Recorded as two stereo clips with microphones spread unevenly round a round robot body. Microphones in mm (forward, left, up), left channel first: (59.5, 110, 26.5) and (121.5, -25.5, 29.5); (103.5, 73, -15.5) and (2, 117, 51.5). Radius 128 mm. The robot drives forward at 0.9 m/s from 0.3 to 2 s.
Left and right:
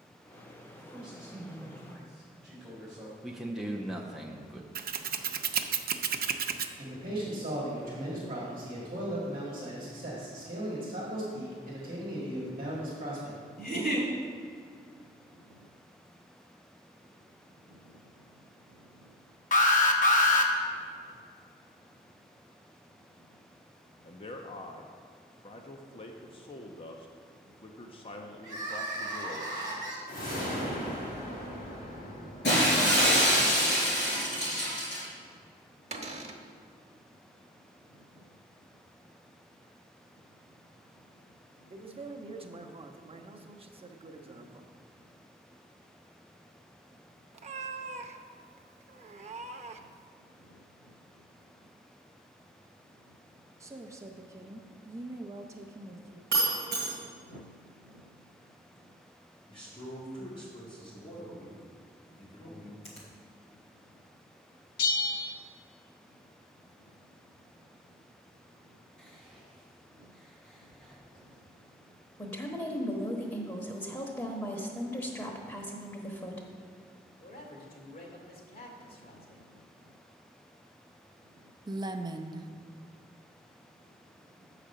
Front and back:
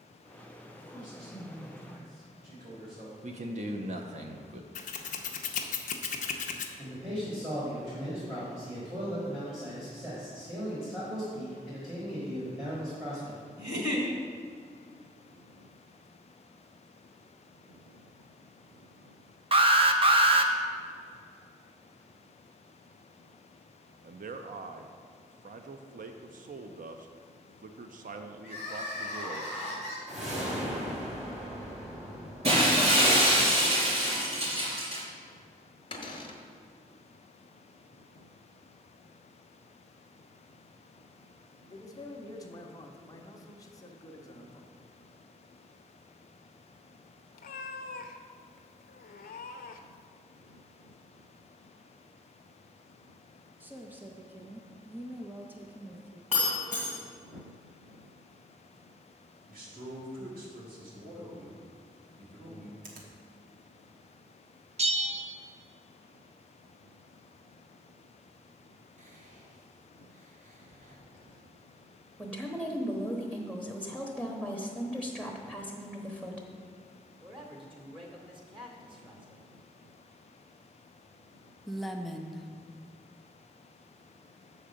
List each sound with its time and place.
0.7 s a man speaking: 150° right, 3.5 m; by 3.1 s 160° right, 4.5 m
3.2 s a man speaking: 155° right, 0.6 m
4.8 s scissors: 45° right, 0.5 m
6.8 s a man speaking: 120° right, 1.5 m
13.6 s a giggle: 100° left, 2.5 m
19.5 s an alarm: 100° left, 1.0 m
24.0 s a man speaking: 150° left, 0.5 m
28.4 s crying: 120° right, 1.3 m
30.1 s a whoosh: 125° left, 2.5 m
32.4 s breaking glass: 145° left, 3.5 m
35.9 s a cupboard door: 25° right, 1.2 m
41.7 s a man speaking: 15° right, 0.9 m
47.3 s a cat meowing: 30° right, 0.5 m
53.6 s a woman speaking: 40° right, 0.7 m
56.3 s breaking glass: 120° right, 1.6 m
59.5 s a man speaking: 175° left, 2 m
62.8 s a finger snap: 175° left, 1.1 m
64.8 s a bell: 125° left, 0.8 m
69.0 s whispering: 165° right, 1.2 m
72.2 s a woman speaking: 50° left, 1.2 m
77.2 s a man speaking: 105° left, 2.5 m
81.7 s a woman speaking: 25° right, 0.5 m